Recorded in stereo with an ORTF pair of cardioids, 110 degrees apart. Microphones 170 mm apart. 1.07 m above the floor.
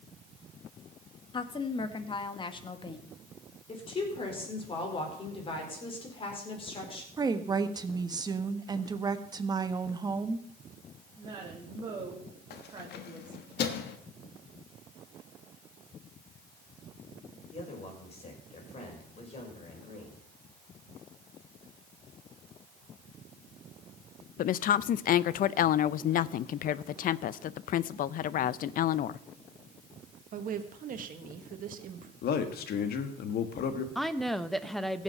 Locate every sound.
1.3 s a woman speaking: 30° left, 1.4 m
3.7 s a woman speaking: 30° left, 4.5 m
7.2 s a woman speaking: 25° right, 1.2 m
11.2 s a woman speaking: 25° right, 3 m
12.5 s keys jangling: 70° left, 1.4 m
17.5 s a man speaking: 35° left, 5 m
24.4 s a woman speaking: 55° left, 0.6 m
30.3 s a woman speaking: 55° right, 1.6 m
32.2 s a man speaking: 65° left, 1.6 m
34.0 s a woman speaking: straight ahead, 0.9 m